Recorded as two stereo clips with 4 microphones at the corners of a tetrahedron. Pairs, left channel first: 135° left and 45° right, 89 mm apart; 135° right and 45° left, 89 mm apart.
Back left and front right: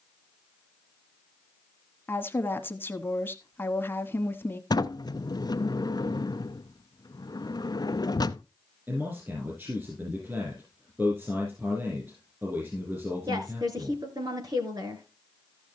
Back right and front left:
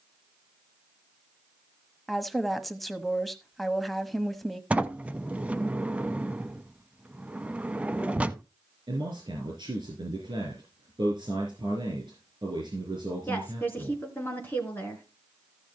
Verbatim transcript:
"As for that," said Sir Bors, "I will have him with me." In Moscow a truce had been declared. Both sides parleyed, awaiting the result. Yes, there's a heap of them on the table there.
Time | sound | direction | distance
2.1 | a woman speaking | 135° left | 1.0 m
4.7 | a sliding door | 115° left | 0.6 m
8.9 | a man speaking | 20° left | 4.5 m
13.3 | a woman speaking | 75° right | 3 m